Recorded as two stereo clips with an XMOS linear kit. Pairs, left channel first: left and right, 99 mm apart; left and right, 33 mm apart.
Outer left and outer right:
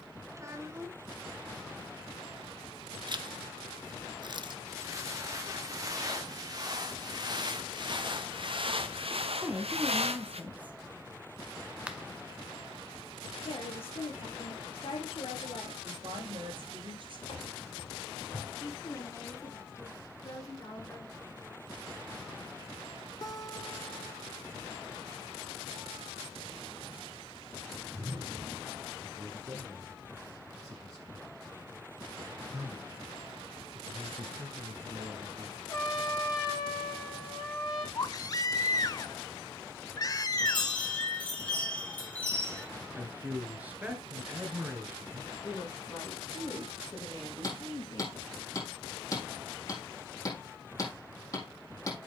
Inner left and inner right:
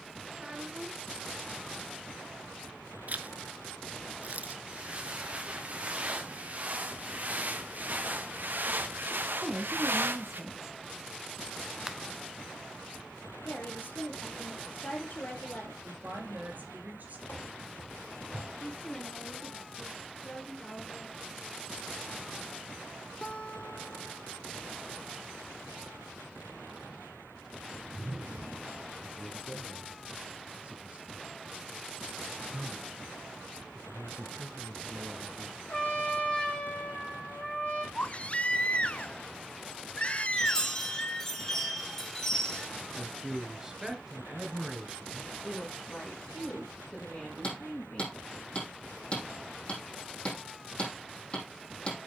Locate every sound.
0.3 s a child speaking: 30° right (ahead or behind), 1.0 m
3.1 s a zipper: 50° right (ahead or behind), 0.7 m
4.7 s footsteps: 35° right (ahead or behind), 3.5 m; by 10.4 s 85° right, 1.2 m
9.4 s a woman speaking: 15° right (ahead or behind), 1.3 m
11.9 s a finger snap: 10° right (ahead or behind), 1.1 m
13.4 s a woman speaking: 65° left (ahead or behind), 3.5 m
15.8 s a woman speaking: 55° right (ahead or behind), 3 m
17.3 s running footsteps: 80° left, 5.5 m; by 18.5 s 90° left, 4.5 m
18.6 s a woman speaking: 30° left (ahead or behind), 2 m
23.2 s a guitar: 40° left (ahead or behind), 1.9 m
27.7 s a whoosh: 45° right (ahead or behind), 0.8 m
29.0 s a man speaking: 35° right (ahead or behind), 1.7 m
35.7 s a trumpet: 40° left (ahead or behind), 3 m
38.0 s a baby crying: 40° left (ahead or behind), 0.7 m
40.3 s a chime: 15° left (ahead or behind), 4.5 m
43.0 s a man speaking: 15° right (ahead or behind), 2 m
45.4 s a woman speaking: 30° left (ahead or behind), 6 m
47.4 s hammering: 35° left (ahead or behind), 5.5 m